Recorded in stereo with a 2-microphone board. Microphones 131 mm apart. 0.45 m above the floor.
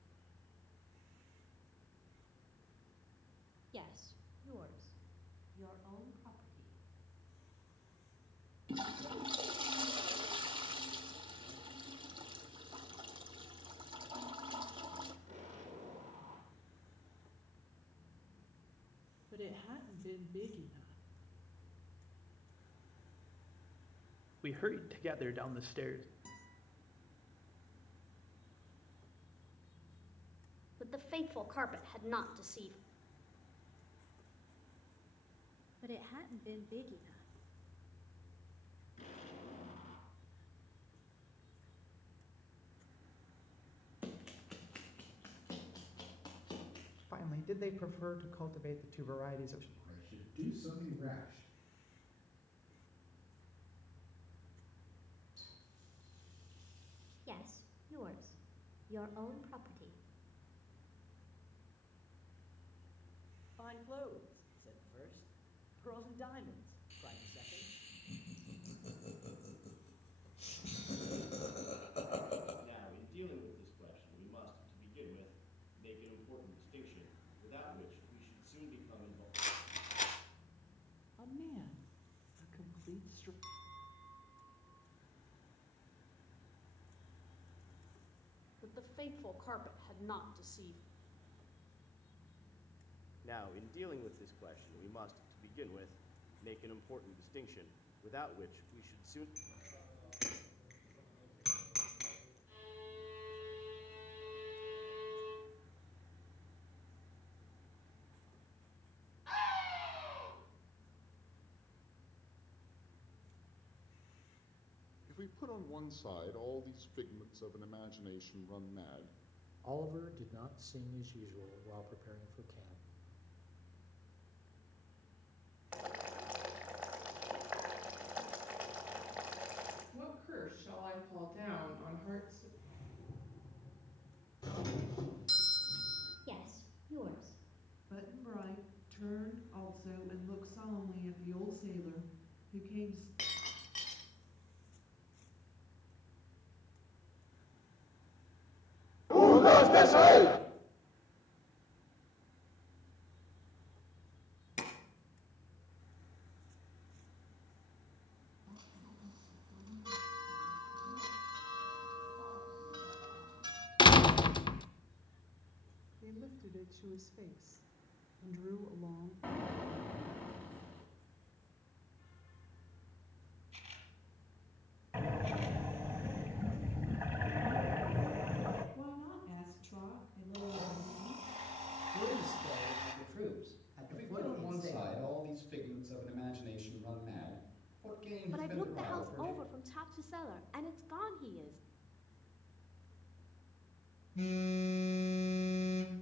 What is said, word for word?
Yes, yours. Your own property. But it hadn't been big enough. We hurried together down the stairs. But the fateful carpet had not deceived me. But it hadn't been big enough. Finally, did they prefer to cultivate the two varieties of... I should do something rash. Yes, yours. Your own property. Fine clothes, said the first. Pearls and diamonds, cried the second. Now, in dealing with this question, we must, to begin with, make an important distinction, without which we should soon become involved. A man, a complete stranger. But the fateful carpet had not deceived me. Now, in dealing with this question, we must, to begin with, make an important distinction, without which we should soon... If we put on one side all these figments of an imagination run mad... Oliver did not sing as usual while preparing for camp. What curse shall I call down on hearts? Yes, yours. Button Bright turned also and looked solemnly at the old sailor who came... He lifted it to his face and drew a long... Why not? asked Trot, a little amused. Worries spread among the troops. At the if we put on one sail. side all these figments of an imagination run mad, what gain but has I've been looked the house for... over from top to cellar, and it's gone he is.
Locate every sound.
3.7 s a woman speaking: 35° right (ahead or behind), 1.0 m; by 6.8 s 15° right (ahead or behind), 4 m
8.7 s a toilet flushing: 40° right (ahead or behind), 1.0 m
15.3 s an explosion: 55° right (ahead or behind), 3.5 m
19.3 s a woman speaking: 25° right (ahead or behind), 1.1 m
24.4 s a man speaking: 10° right (ahead or behind), 0.9 m
26.2 s a guitar: 10° right (ahead or behind), 4.5 m
30.8 s a woman speaking: 5° right (ahead or behind), 1.3 m
35.8 s a woman speaking: 20° right (ahead or behind), 0.8 m
39.0 s an explosion: 70° left (ahead or behind), 2 m
44.0 s running footsteps: 15° right (ahead or behind), 2.5 m; by 47.0 s 35° left (ahead or behind), 5 m
47.1 s a man speaking: 20° left (ahead or behind), 1.4 m
49.8 s a man speaking: 35° right (ahead or behind), 6 m
55.4 s a running tap: 30° right (ahead or behind), 8.5 m
57.3 s a woman speaking: 15° right (ahead or behind), 1.6 m
63.6 s a man speaking: 15° left (ahead or behind), 1.5 m
66.9 s laughter: 55° left (ahead or behind), 2 m
72.6 s a man speaking: 55° left (ahead or behind), 4.5 m
79.3 s a rattle: 70° left (ahead or behind), 1.9 m
81.2 s a woman speaking: 15° left (ahead or behind), 1.2 m
83.4 s a clink: 30° right (ahead or behind), 3.5 m
88.6 s a woman speaking: 30° left (ahead or behind), 1.4 m
93.2 s a man speaking: 25° left (ahead or behind), 0.8 m
99.4 s a bicycle bell: centre (ahead or behind), 5.5 m
102.5 s a violin: 15° right (ahead or behind), 7 m
109.3 s a scream: centre (ahead or behind), 8 m
115.1 s a man speaking: 35° left (ahead or behind), 0.9 m
119.6 s a man speaking: 25° right (ahead or behind), 1.1 m
125.7 s boiling: 10° right (ahead or behind), 2.5 m
129.9 s a woman speaking: 20° right (ahead or behind), 8 m
132.6 s a whoosh: 75° left (ahead or behind), 5 m
134.4 s a doorbell: 30° left (ahead or behind), 1.9 m
136.3 s a woman speaking: 40° right (ahead or behind), 1.7 m
137.9 s a woman speaking: 10° left (ahead or behind), 4 m
143.2 s breaking glass: 70° left (ahead or behind), 2 m
149.1 s a shout: 30° left (ahead or behind), 0.7 m
154.6 s tapping: 65° left (ahead or behind), 2 m
158.5 s a chime: 35° right (ahead or behind), 1.3 m
163.8 s a door slam: 35° left (ahead or behind), 0.5 m
166.0 s a woman speaking: 25° right (ahead or behind), 1.3 m
169.2 s an explosion: 10° left (ahead or behind), 2.5 m
173.5 s a camera shutter: 50° right (ahead or behind), 2 m
174.9 s breathing: 15° right (ahead or behind), 1.5 m
178.8 s a woman speaking: 50° left (ahead or behind), 4.5 m
180.3 s a blender: 50° right (ahead or behind), 2.5 m
181.9 s a man speaking: 25° right (ahead or behind), 4.5 m
183.9 s a man speaking: 10° right (ahead or behind), 9.5 m
188.3 s a woman speaking: 5° right (ahead or behind), 1.2 m
194.2 s a phone buzzing: 60° left (ahead or behind), 1.9 m